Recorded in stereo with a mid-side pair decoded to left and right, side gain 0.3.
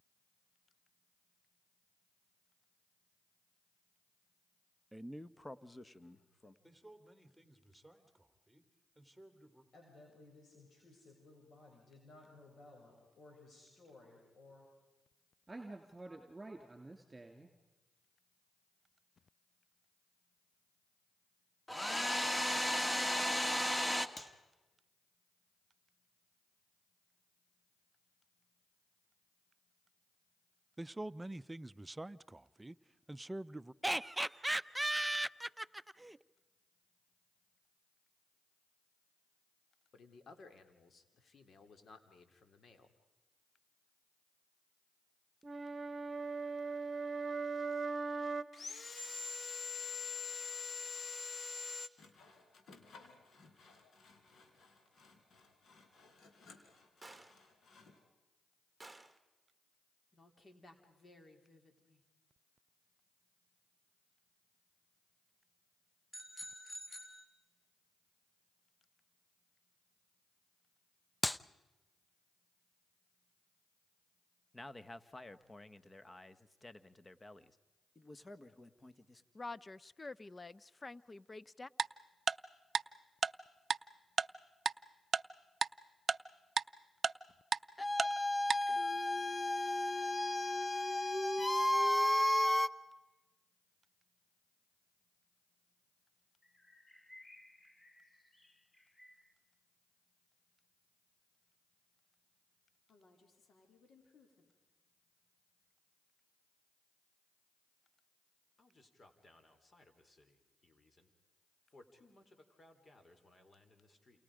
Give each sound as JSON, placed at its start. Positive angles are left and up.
{"t": 4.9, "sound": "a man speaking", "azimuth_deg": -15, "distance_m": 0.8}
{"t": 6.6, "sound": "a man speaking", "azimuth_deg": -10, "distance_m": 3.0}
{"t": 9.7, "sound": "a woman speaking", "azimuth_deg": 60, "distance_m": 7.0}
{"t": 15.5, "sound": "a man speaking", "azimuth_deg": -30, "distance_m": 3.0}
{"t": 21.7, "sound": "a hair dryer", "azimuth_deg": 10, "distance_m": 1.7}
{"t": 24.2, "sound": "a clap", "azimuth_deg": 25, "distance_m": 2.0}
{"t": 30.8, "sound": "a man speaking", "azimuth_deg": -25, "distance_m": 0.6}
{"t": 33.8, "sound": "laughter", "azimuth_deg": -15, "distance_m": 0.7}
{"t": 39.9, "sound": "a man speaking", "azimuth_deg": 60, "distance_m": 3.0}
{"t": 45.4, "sound": "a flute", "azimuth_deg": -45, "distance_m": 1.0}
{"t": 48.5, "sound": "sawing", "azimuth_deg": 45, "distance_m": 1.4}
{"t": 52.0, "sound": "sawing", "azimuth_deg": 65, "distance_m": 4.0}
{"t": 57.0, "sound": "a gunshot", "azimuth_deg": -15, "distance_m": 1.8}
{"t": 60.1, "sound": "a woman speaking", "azimuth_deg": 40, "distance_m": 4.0}
{"t": 66.1, "sound": "a bicycle bell", "azimuth_deg": 20, "distance_m": 3.0}
{"t": 71.2, "sound": "a clap", "azimuth_deg": 15, "distance_m": 0.6}
{"t": 74.5, "sound": "a man speaking", "azimuth_deg": 20, "distance_m": 1.3}
{"t": 78.0, "sound": "a man speaking", "azimuth_deg": 25, "distance_m": 1.7}
{"t": 79.3, "sound": "a woman speaking", "azimuth_deg": 25, "distance_m": 0.6}
{"t": 81.8, "sound": "ticking", "azimuth_deg": -60, "distance_m": 0.5}
{"t": 87.8, "sound": "a scream", "azimuth_deg": 15, "distance_m": 1.0}
{"t": 96.4, "sound": "a bird", "azimuth_deg": 15, "distance_m": 2.0}
{"t": 102.9, "sound": "a woman speaking", "azimuth_deg": 65, "distance_m": 4.0}
{"t": 108.6, "sound": "a man speaking", "azimuth_deg": 40, "distance_m": 4.5}